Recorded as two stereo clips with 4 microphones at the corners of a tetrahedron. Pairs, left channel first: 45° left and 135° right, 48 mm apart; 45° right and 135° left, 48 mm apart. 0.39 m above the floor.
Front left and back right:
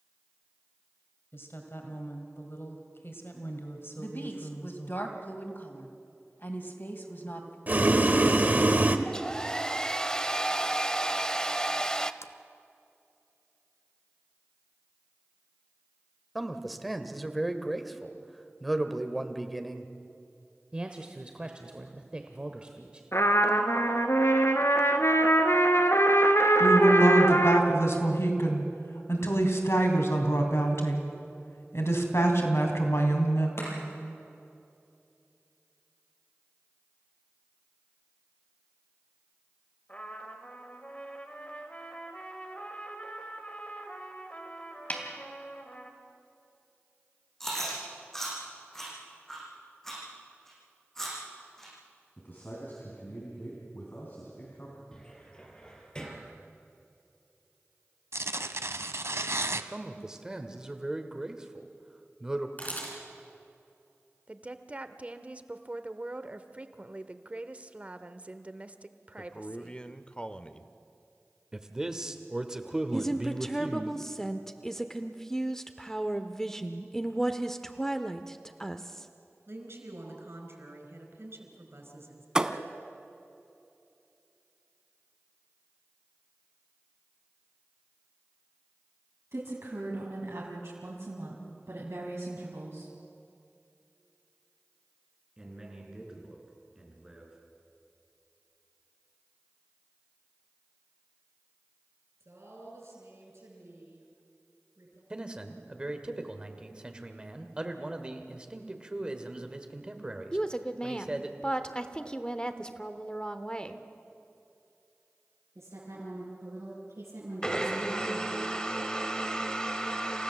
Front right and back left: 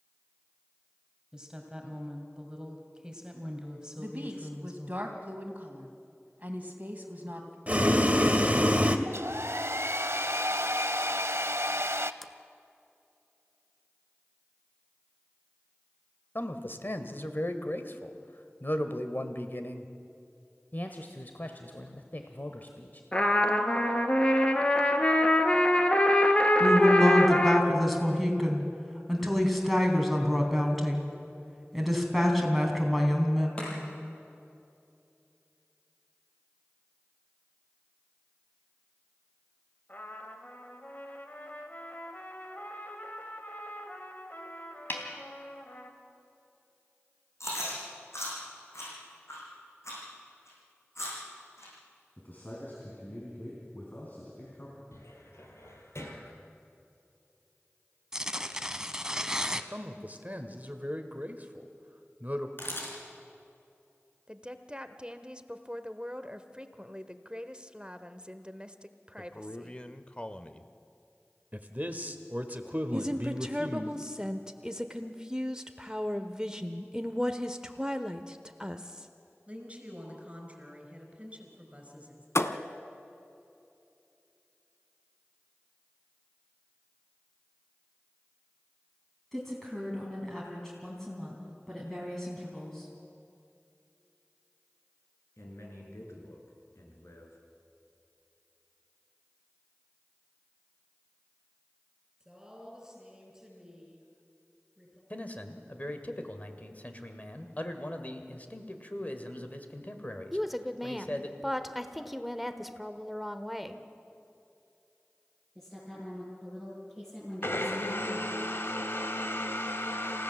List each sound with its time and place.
1.3 s a woman speaking: 65° left, 2 m
4.0 s a woman speaking: 80° left, 2.5 m
7.7 s boiling: 175° right, 1.2 m
9.1 s a hair dryer: 120° left, 0.6 m
12.2 s a splash: 40° left, 0.8 m
16.4 s a man speaking: 45° right, 1.4 m
20.7 s a man speaking: 75° right, 1.2 m
23.1 s a trumpet: 20° left, 1.3 m
26.6 s a woman speaking: 45° left, 3 m
33.6 s chopping: 20° left, 6.5 m
39.9 s a trumpet: 10° right, 1.9 m
44.9 s a snare drum: 10° right, 3 m
47.4 s chewing: 35° right, 6.5 m
52.2 s a man speaking: 5° left, 3.5 m
54.9 s a cupboard door: 30° right, 3 m
58.1 s tearing paper: 150° right, 0.9 m
59.7 s a man speaking: 155° left, 1.2 m
62.6 s a camera shutter: 10° right, 4 m
64.3 s a woman speaking: 175° right, 0.9 m
69.2 s a man speaking: 5° right, 0.9 m
71.5 s a man speaking: 155° left, 1.1 m
72.9 s a woman speaking: 100° left, 0.8 m
79.5 s a woman speaking: 160° right, 4.5 m
82.3 s a thud: 60° right, 0.8 m
89.3 s a woman speaking: 130° right, 3 m
95.4 s a man speaking: 60° right, 5 m
102.2 s a woman speaking: 150° right, 8 m
105.1 s a man speaking: 75° right, 1.7 m
110.3 s a woman speaking: 55° left, 1.0 m
115.5 s a woman speaking: 125° right, 6.5 m
117.4 s a blender: 25° right, 1.3 m